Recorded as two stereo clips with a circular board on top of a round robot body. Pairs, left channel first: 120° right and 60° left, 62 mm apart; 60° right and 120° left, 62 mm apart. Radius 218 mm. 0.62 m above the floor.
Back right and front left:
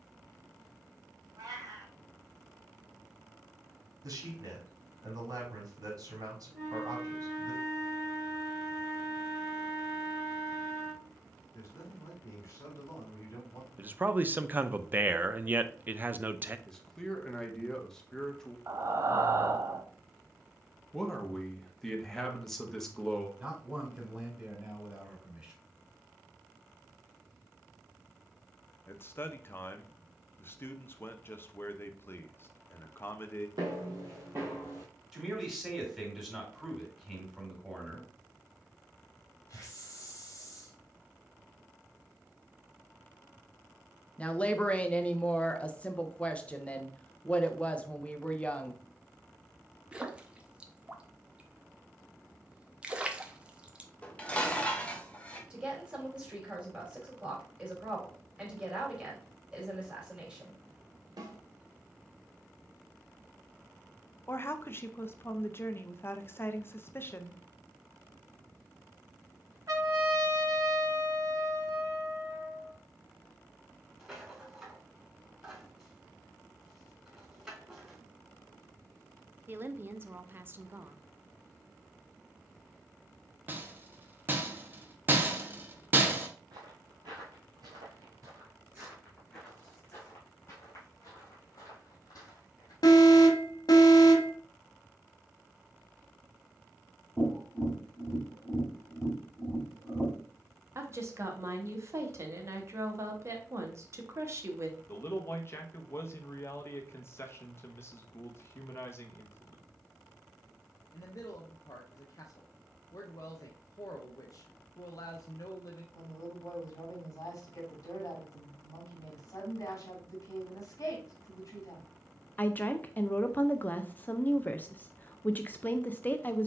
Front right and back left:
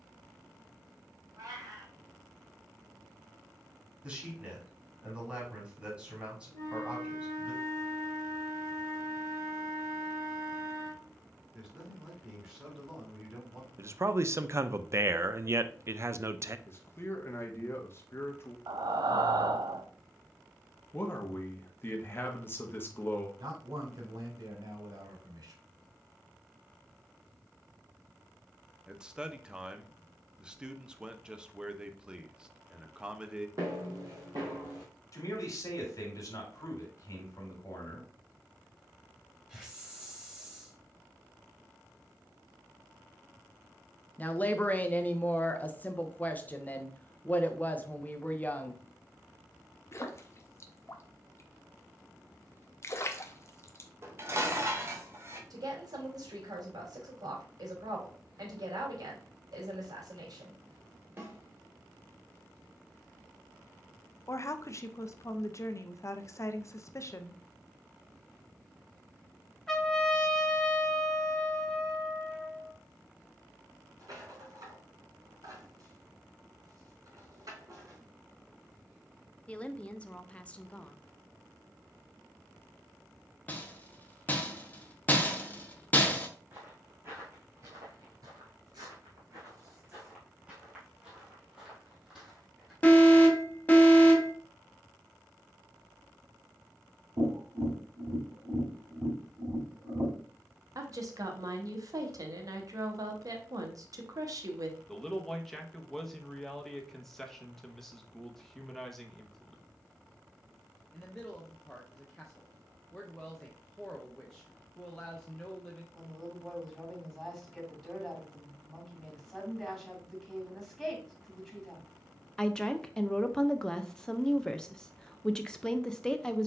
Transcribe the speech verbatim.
The sheep net and the labyrinth that surmounts it are objects. The... There's nothing like being shoved along when you don't want to. It's probably some kind of a bear, and yet it has no tail. It's clear an idea of spiritual... What are we, the inhabitants of this globe? Not one can land there now without our permission. At study time, the students went just where they pleased and accommodated. To merely say a thing does not prove it came from the coroner. Now, labor ain't any more a simple question than what it was when we were young. To get in some of the streetcars about six o'clock is a problem, and to get out again is an assassination. Or how could she postpone the journey without exciting suspicion? The Olympians are all past and gone. Just got my new phaeton, and I drove up at once to crush you with. The little white jacket was in reality a concession to Missus Gould's humanizing implement. In the middle of the park is a castle, where dwells a horrible witch who allows no living... When the little boy was rubbing his eyes to get the dirt out of them, the monkey made a sudden dash out of the cave and escaped to the tree top. I drank and wrote upon the glass some new verses, which explained the state I was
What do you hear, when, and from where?
1.4 s a cat meowing: 90° left, 2 m
4.0 s a man speaking: 50° left, 3 m
6.5 s a flute: 20° right, 0.6 m
11.5 s a man speaking: 160° right, 2.5 m
13.8 s a man speaking: 105° left, 0.6 m
16.7 s a man speaking: 45° right, 1.2 m
18.7 s breathing: 105° left, 0.5 m
20.9 s a man speaking: 40° right, 1.3 m
23.4 s a man speaking: 135° left, 3 m
28.9 s a man speaking: 165° right, 0.8 m
33.6 s footsteps: 80° left, 1.2 m; by 34.9 s 160° right, 0.7 m
35.1 s a man speaking: 25° right, 2 m
39.5 s a hiss: 160° right, 2 m
44.2 s a woman speaking: 80° right, 1.0 m
49.9 s a splash: 15° right, 0.8 m
54.0 s dishes clattering: 170° left, 1.0 m
55.5 s a woman speaking: 135° left, 2.5 m
61.2 s a snare drum: 65° left, 2 m
64.3 s a woman speaking: 80° right, 0.8 m
69.7 s a trumpet: 20° left, 0.8 m
74.0 s a rattle: 140° left, 3 m
79.5 s a woman speaking: 10° left, 0.7 m
83.5 s a rattle: 5° left, 1.1 m
86.5 s footsteps: 60° left, 1.4 m; by 92.7 s 155° right, 2 m
92.8 s an alarm: 130° right, 1.0 m
97.2 s tapping: 140° left, 2.5 m
100.8 s a woman speaking: 100° left, 1.3 m
104.9 s a man speaking: 145° right, 1.3 m
110.9 s a man speaking: 140° right, 0.9 m
115.9 s a woman speaking: 150° right, 2.5 m
122.4 s a woman speaking: 125° right, 0.7 m